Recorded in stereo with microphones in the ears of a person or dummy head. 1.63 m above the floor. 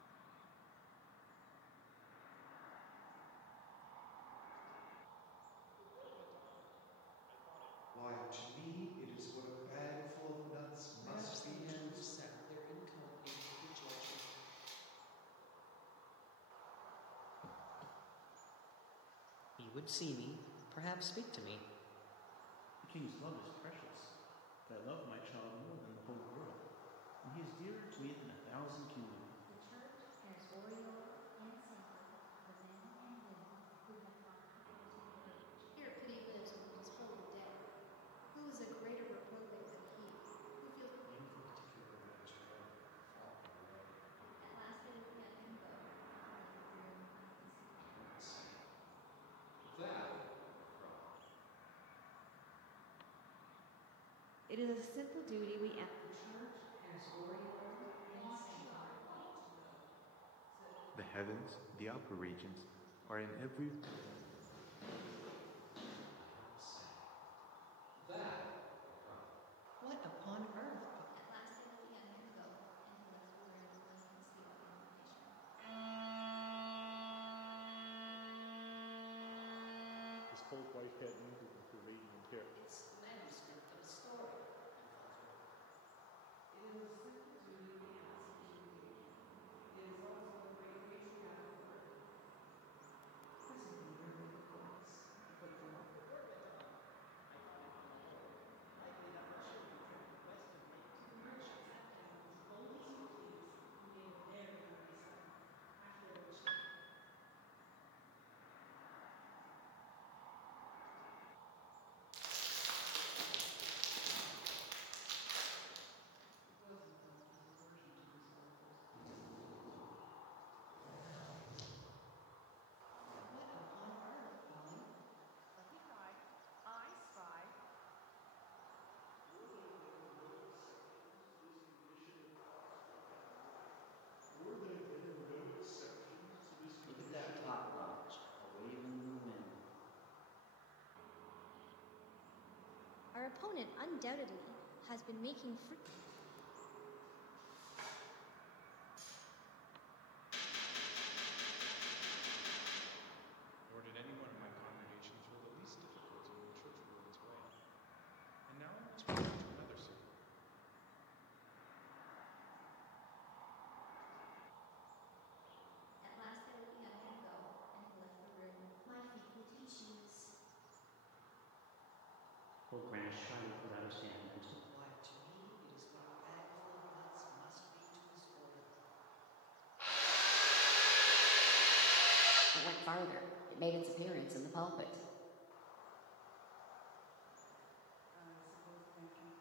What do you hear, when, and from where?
5.8 s a man speaking: 35° right (ahead or behind), 1.5 m
7.9 s a woman speaking: 40° left (ahead or behind), 1.6 m
11.0 s a woman speaking: 45° left (ahead or behind), 1.6 m
13.3 s a camera shutter: 35° right (ahead or behind), 3.5 m
17.4 s a squeak: 5° left (ahead or behind), 0.5 m
19.6 s a man speaking: 30° left (ahead or behind), 0.7 m
22.8 s a man speaking: 35° left (ahead or behind), 0.7 m
29.5 s a woman speaking: 25° right (ahead or behind), 1.9 m
35.8 s a woman speaking: 70° left (ahead or behind), 1.9 m
41.0 s a man speaking: 45° left (ahead or behind), 4.5 m
44.4 s a woman speaking: 50° right (ahead or behind), 2.5 m
47.8 s a man speaking: 55° left (ahead or behind), 2 m
54.5 s a woman speaking: 50° right (ahead or behind), 0.5 m
56.0 s a woman speaking: 65° right (ahead or behind), 5 m
58.1 s a woman speaking: 50° left (ahead or behind), 3 m
60.9 s a man speaking: 10° left (ahead or behind), 0.7 m
63.8 s footsteps: 20° left (ahead or behind), 3 m; by 66.1 s 5° right (ahead or behind), 4 m
66.2 s a man speaking: 25° right (ahead or behind), 4 m
69.8 s a woman speaking: 75° right (ahead or behind), 1.4 m
71.1 s a woman speaking: 85° left, 2.0 m
75.6 s a violin: 25° right (ahead or behind), 1.3 m
80.3 s a man speaking: 20° left (ahead or behind), 0.7 m
82.5 s a man speaking: 50° left (ahead or behind), 3.5 m
86.5 s a woman speaking: 40° right (ahead or behind), 4.5 m
93.5 s a woman speaking: 15° left (ahead or behind), 1.4 m
95.9 s a man speaking: 55° left (ahead or behind), 0.9 m
101.0 s a woman speaking: 80° right, 3 m
106.5 s a piano: 35° right (ahead or behind), 0.7 m
112.1 s crumpling: 60° right (ahead or behind), 1.9 m
116.5 s a woman speaking: 45° right (ahead or behind), 3.5 m
118.9 s a zipper: 25° left (ahead or behind), 4 m
123.3 s a woman speaking: 45° left (ahead or behind), 3.5 m
125.6 s a woman speaking: 20° right (ahead or behind), 1.3 m
129.2 s a man speaking: 10° right (ahead or behind), 3.5 m
134.3 s a man speaking: 75° left (ahead or behind), 2.5 m
136.9 s a man speaking: 30° left (ahead or behind), 2.5 m
143.1 s a woman speaking: 20° left (ahead or behind), 0.6 m
145.8 s a drawer: 50° right (ahead or behind), 3.5 m
149.0 s cutlery clinking: 80° right, 5 m
150.3 s a gunshot: 65° left (ahead or behind), 2.5 m
153.7 s a man speaking: 60° right (ahead or behind), 1.2 m
159.1 s an explosion: 10° left (ahead or behind), 0.5 m
166.0 s a woman speaking: 70° left (ahead or behind), 2.5 m
168.8 s a woman speaking: 55° left (ahead or behind), 1.9 m
172.7 s a man speaking: 65° right (ahead or behind), 1.1 m
174.7 s a woman speaking: 60° right (ahead or behind), 3.5 m
179.8 s a drill: 10° left (ahead or behind), 2.5 m
182.5 s a woman speaking: 15° left (ahead or behind), 0.9 m
188.1 s a woman speaking: 25° right (ahead or behind), 1.9 m